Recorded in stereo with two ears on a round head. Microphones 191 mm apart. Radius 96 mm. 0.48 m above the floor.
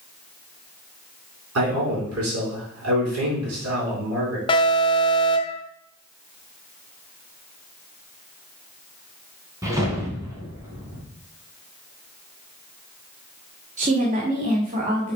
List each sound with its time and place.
1.6 s a man speaking: 75° right (ahead or behind), 4 m
4.5 s an alarm: 25° left (ahead or behind), 0.7 m
9.6 s a whoosh: 15° right (ahead or behind), 1.8 m
13.8 s a woman speaking: 35° right (ahead or behind), 1.5 m